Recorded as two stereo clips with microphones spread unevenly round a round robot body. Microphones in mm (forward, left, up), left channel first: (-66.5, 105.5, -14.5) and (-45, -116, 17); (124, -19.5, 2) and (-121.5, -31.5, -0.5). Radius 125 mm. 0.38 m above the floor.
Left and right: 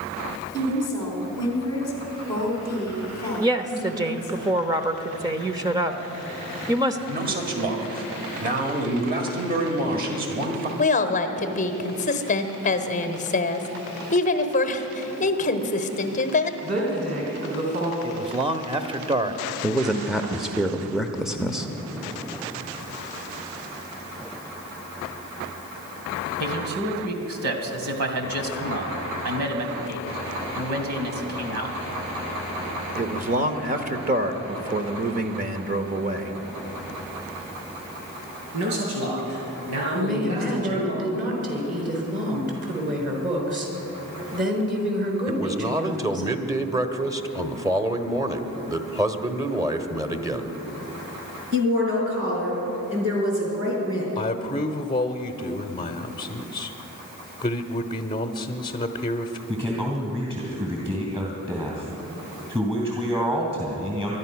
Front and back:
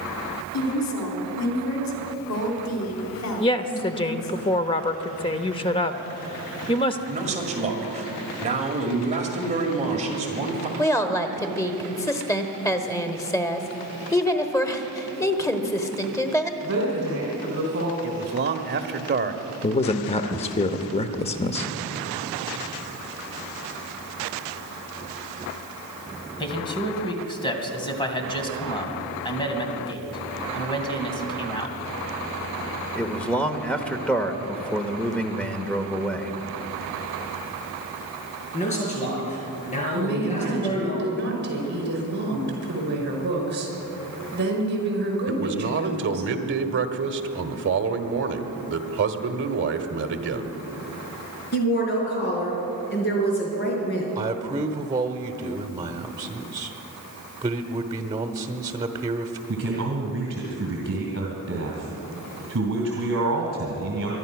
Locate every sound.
0.5 s a woman speaking: 20° left, 3.5 m
3.4 s a woman speaking: 20° right, 0.8 m
7.1 s a man speaking: 125° right, 2 m
10.8 s a woman speaking: 75° left, 1.1 m
16.6 s a woman speaking: 140° right, 3 m
18.0 s a man speaking: 150° right, 1.1 m
19.6 s a man speaking: 20° left, 0.8 m
26.4 s a man speaking: 65° right, 2.5 m
33.0 s a man speaking: 80° right, 1.1 m
38.5 s a man speaking: 55° right, 6.5 m
39.9 s a woman speaking: 135° right, 5.5 m
45.3 s a man speaking: 160° right, 1.2 m
51.5 s a woman speaking: 45° right, 5 m
54.1 s a man speaking: 125° left, 0.9 m
59.5 s a man speaking: 155° right, 2.5 m